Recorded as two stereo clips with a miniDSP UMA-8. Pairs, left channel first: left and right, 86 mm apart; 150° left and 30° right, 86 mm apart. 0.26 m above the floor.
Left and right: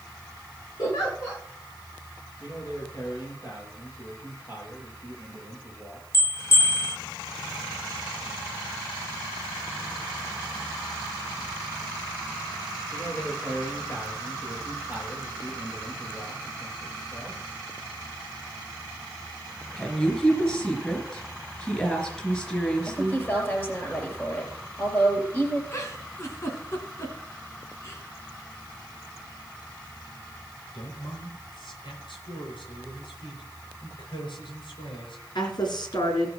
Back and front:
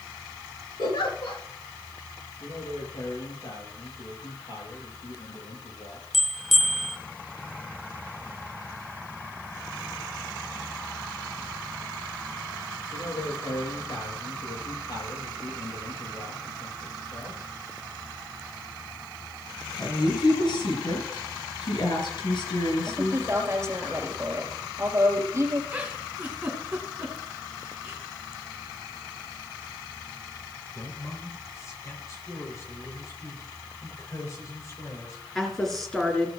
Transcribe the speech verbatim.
You know there are terrorist islands where the power is given them to walk. You know there are terrorist islands where the power is given them to walk in something itself. Can you keep a secret? He asked mysteriously. I think he felt I was not ready for it. Although even steps furiously with his feet and curses and swears. Athos started.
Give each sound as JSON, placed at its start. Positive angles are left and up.
{"t": 0.8, "sound": "a giggle", "azimuth_deg": 140, "distance_m": 6.0}
{"t": 2.4, "sound": "a man speaking", "azimuth_deg": 140, "distance_m": 5.0}
{"t": 6.1, "sound": "a bell", "azimuth_deg": 55, "distance_m": 0.6}
{"t": 12.9, "sound": "a man speaking", "azimuth_deg": 140, "distance_m": 5.5}
{"t": 19.8, "sound": "a woman speaking", "azimuth_deg": 170, "distance_m": 4.0}
{"t": 22.9, "sound": "a woman speaking", "azimuth_deg": 30, "distance_m": 4.0}
{"t": 25.7, "sound": "a giggle", "azimuth_deg": 40, "distance_m": 2.0}
{"t": 30.7, "sound": "a man speaking", "azimuth_deg": 100, "distance_m": 4.5}
{"t": 35.4, "sound": "a woman speaking", "azimuth_deg": 65, "distance_m": 3.5}